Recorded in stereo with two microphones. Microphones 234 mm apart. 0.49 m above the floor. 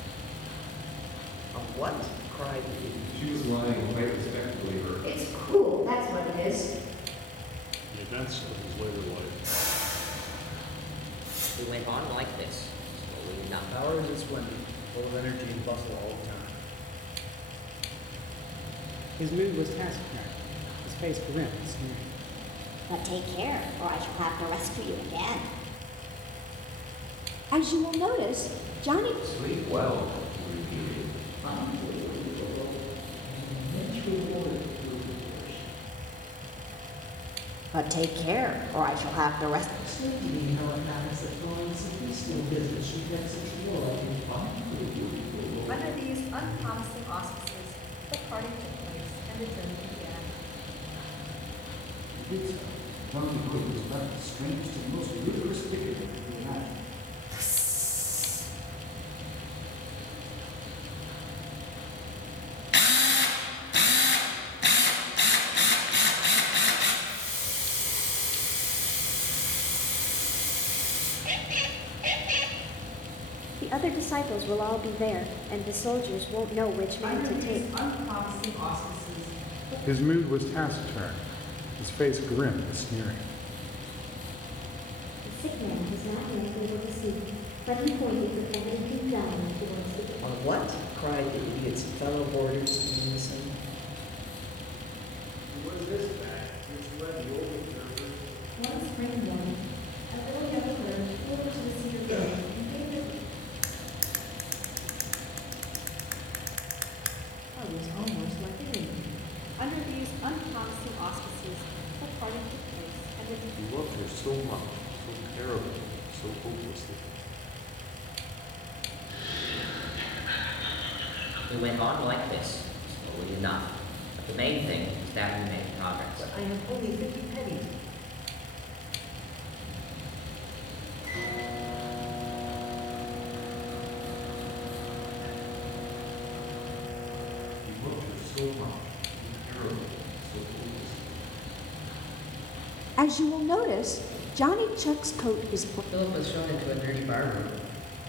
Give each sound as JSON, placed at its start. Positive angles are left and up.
{"t": 1.5, "sound": "a woman speaking", "side_deg": 5, "distance_m": 2.0}
{"t": 3.1, "sound": "a man speaking", "side_deg": 60, "distance_m": 5.0}
{"t": 5.0, "sound": "a woman speaking", "side_deg": -10, "distance_m": 5.5}
{"t": 7.9, "sound": "a man speaking", "side_deg": -25, "distance_m": 1.2}
{"t": 9.4, "sound": "a whoosh", "side_deg": -15, "distance_m": 2.0}
{"t": 11.6, "sound": "a man speaking", "side_deg": -45, "distance_m": 1.1}
{"t": 13.7, "sound": "a man speaking", "side_deg": 45, "distance_m": 1.5}
{"t": 19.2, "sound": "a man speaking", "side_deg": -35, "distance_m": 0.8}
{"t": 22.9, "sound": "a woman speaking", "side_deg": -25, "distance_m": 1.2}
{"t": 27.5, "sound": "a woman speaking", "side_deg": -20, "distance_m": 1.0}
{"t": 29.2, "sound": "a man speaking", "side_deg": -15, "distance_m": 2.5}
{"t": 31.4, "sound": "a man speaking", "side_deg": 80, "distance_m": 5.0}
{"t": 37.7, "sound": "a woman speaking", "side_deg": -15, "distance_m": 0.9}
{"t": 39.8, "sound": "a woman speaking", "side_deg": 50, "distance_m": 4.5}
{"t": 44.3, "sound": "a man speaking", "side_deg": -55, "distance_m": 4.0}
{"t": 45.7, "sound": "a woman speaking", "side_deg": 0, "distance_m": 2.5}
{"t": 52.2, "sound": "a man speaking", "side_deg": -25, "distance_m": 4.5}
{"t": 57.3, "sound": "a hiss", "side_deg": -15, "distance_m": 1.3}
{"t": 62.7, "sound": "a drill", "side_deg": 50, "distance_m": 1.9}
{"t": 67.0, "sound": "a running tap", "side_deg": -60, "distance_m": 2.5}
{"t": 71.2, "sound": "a squeak", "side_deg": -35, "distance_m": 0.8}
{"t": 73.6, "sound": "a woman speaking", "side_deg": 10, "distance_m": 0.9}
{"t": 77.0, "sound": "a woman speaking", "side_deg": -15, "distance_m": 6.0}
{"t": 79.9, "sound": "a man speaking", "side_deg": 10, "distance_m": 0.9}
{"t": 85.2, "sound": "a woman speaking", "side_deg": 40, "distance_m": 1.7}
{"t": 90.2, "sound": "a woman speaking", "side_deg": 40, "distance_m": 1.6}
{"t": 92.7, "sound": "a dropped coin", "side_deg": -50, "distance_m": 3.0}
{"t": 95.5, "sound": "a man speaking", "side_deg": -15, "distance_m": 5.0}
{"t": 98.6, "sound": "a woman speaking", "side_deg": 50, "distance_m": 5.0}
{"t": 102.1, "sound": "a gasp", "side_deg": -35, "distance_m": 1.2}
{"t": 103.6, "sound": "cutlery clinking", "side_deg": -70, "distance_m": 0.8}
{"t": 107.6, "sound": "a woman speaking", "side_deg": 0, "distance_m": 1.5}
{"t": 109.6, "sound": "a woman speaking", "side_deg": -30, "distance_m": 1.2}
{"t": 113.6, "sound": "a man speaking", "side_deg": 25, "distance_m": 1.4}
{"t": 119.1, "sound": "laughter", "side_deg": 15, "distance_m": 5.5}
{"t": 121.5, "sound": "a man speaking", "side_deg": -60, "distance_m": 2.0}
{"t": 126.2, "sound": "a man speaking", "side_deg": 5, "distance_m": 2.5}
{"t": 131.0, "sound": "a microwave", "side_deg": -15, "distance_m": 5.5}
{"t": 137.7, "sound": "a man speaking", "side_deg": 75, "distance_m": 4.0}
{"t": 143.0, "sound": "a woman speaking", "side_deg": 15, "distance_m": 0.7}
{"t": 145.9, "sound": "a man speaking", "side_deg": 55, "distance_m": 2.5}